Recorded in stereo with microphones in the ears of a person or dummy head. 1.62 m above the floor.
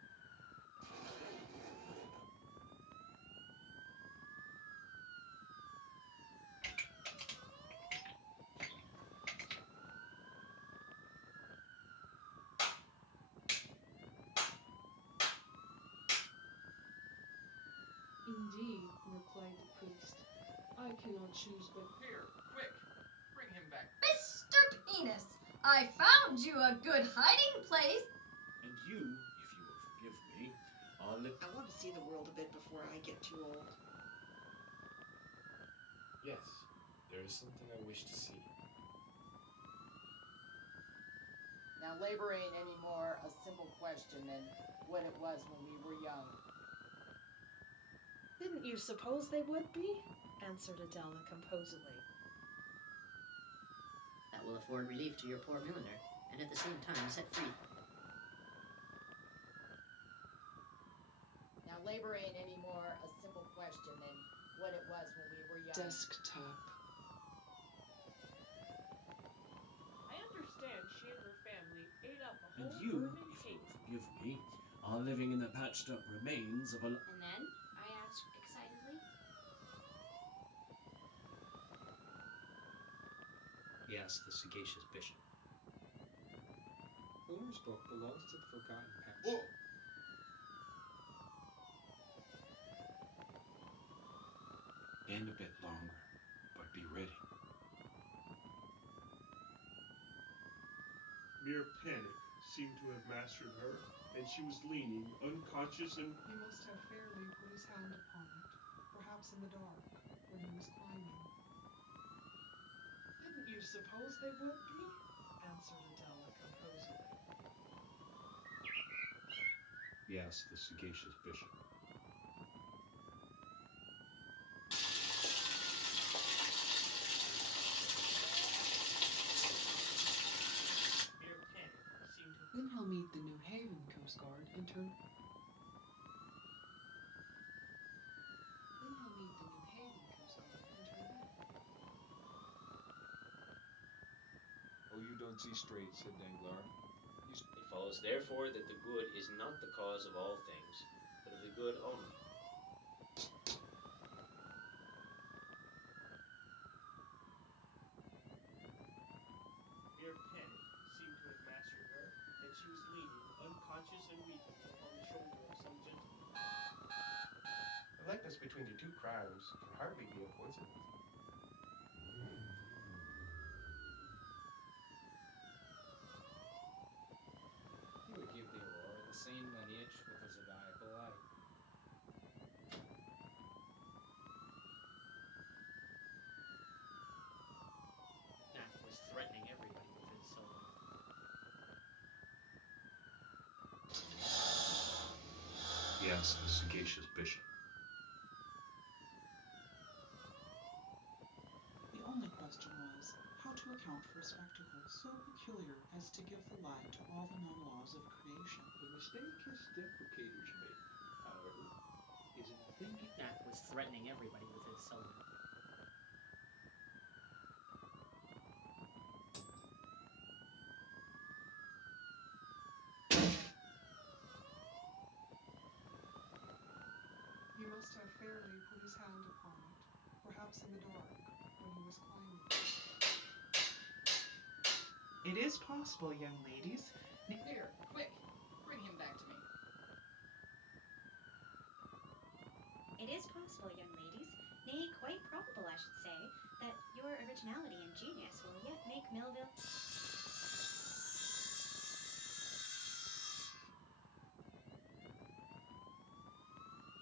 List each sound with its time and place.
0.8 s a zipper: 45° right (ahead or behind), 0.7 m
6.6 s a pop: centre (ahead or behind), 1.7 m
12.6 s a clap: 30° left (ahead or behind), 1.8 m
18.3 s a woman speaking: 20° left (ahead or behind), 1.0 m
22.0 s a man speaking: 5° left (ahead or behind), 2 m
24.0 s a shout: 75° right (ahead or behind), 0.6 m
28.6 s a man speaking: 45° right (ahead or behind), 0.6 m
31.4 s a woman speaking: 45° left (ahead or behind), 1.7 m
36.2 s a man speaking: 20° left (ahead or behind), 2 m
41.8 s a woman speaking: 20° right (ahead or behind), 0.5 m
48.4 s a woman speaking: centre (ahead or behind), 1.0 m
54.3 s a man speaking: 40° right (ahead or behind), 0.8 m
56.5 s a gunshot: 35° left (ahead or behind), 1.8 m
61.6 s a woman speaking: 25° left (ahead or behind), 0.5 m
65.7 s a woman speaking: 20° left (ahead or behind), 0.8 m
70.1 s a woman speaking: 10° left (ahead or behind), 0.6 m
72.6 s a man speaking: 65° left (ahead or behind), 0.6 m
77.1 s a woman speaking: 35° left (ahead or behind), 0.7 m
83.9 s a man speaking: 60° left (ahead or behind), 1.0 m
87.3 s a man speaking: 55° right (ahead or behind), 0.7 m
89.2 s a shout: 20° left (ahead or behind), 1.1 m
95.1 s a man speaking: 10° left (ahead or behind), 0.9 m
101.4 s a man speaking: 20° left (ahead or behind), 1.5 m
106.3 s a woman speaking: 5° right (ahead or behind), 1.6 m
113.2 s a woman speaking: 45° left (ahead or behind), 1.3 m
118.5 s a bird: 50° right (ahead or behind), 0.7 m
120.1 s a man speaking: 45° left (ahead or behind), 1.6 m
124.7 s boiling: 30° left (ahead or behind), 0.8 m
131.2 s a man speaking: 30° left (ahead or behind), 1.9 m
132.5 s a woman speaking: 15° right (ahead or behind), 0.9 m
138.8 s a woman speaking: 35° left (ahead or behind), 1.9 m
144.9 s a man speaking: 20° left (ahead or behind), 0.5 m
147.6 s a man speaking: 25° left (ahead or behind), 1.2 m
153.2 s writing: 70° right (ahead or behind), 0.7 m
159.9 s a man speaking: 25° left (ahead or behind), 1.6 m
166.3 s an alarm clock: 30° right (ahead or behind), 0.9 m
168.0 s a man speaking: 25° left (ahead or behind), 2 m
171.9 s a zipper: 15° left (ahead or behind), 1.1 m
178.1 s a man speaking: 10° right (ahead or behind), 0.7 m
182.7 s a microwave: 45° right (ahead or behind), 0.9 m
188.5 s a man speaking: 55° left (ahead or behind), 0.8 m
193.9 s breathing: 30° right (ahead or behind), 1.2 m
196.0 s a man speaking: 65° right (ahead or behind), 1.0 m
201.9 s a woman speaking: 45° left (ahead or behind), 1.9 m
208.8 s a man speaking: 20° left (ahead or behind), 0.9 m
213.2 s a man speaking: 65° right (ahead or behind), 0.6 m
219.3 s a dropped coin: 30° left (ahead or behind), 1.6 m
223.1 s a door slam: 30° right (ahead or behind), 0.8 m
227.6 s a woman speaking: 5° left (ahead or behind), 2 m
232.5 s hammering: 10° left (ahead or behind), 2 m
235.2 s a woman speaking: 15° right (ahead or behind), 1.5 m
237.4 s a man speaking: 35° left (ahead or behind), 1.5 m
243.0 s a woman speaking: 5° left (ahead or behind), 1.8 m
249.6 s sawing: 65° left (ahead or behind), 0.9 m